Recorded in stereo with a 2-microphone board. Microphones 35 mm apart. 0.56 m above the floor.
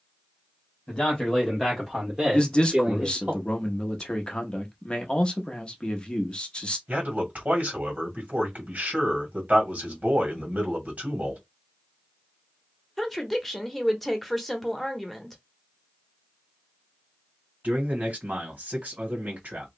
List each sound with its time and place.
0.9 s a man speaking: 25° left (ahead or behind), 1.2 m; by 3.3 s 30° right (ahead or behind), 1.5 m
2.3 s a man speaking: 25° left (ahead or behind), 0.7 m
6.9 s a man speaking: 40° right (ahead or behind), 1.8 m
13.0 s a woman speaking: 5° left (ahead or behind), 0.9 m
17.6 s a man speaking: 45° right (ahead or behind), 1.9 m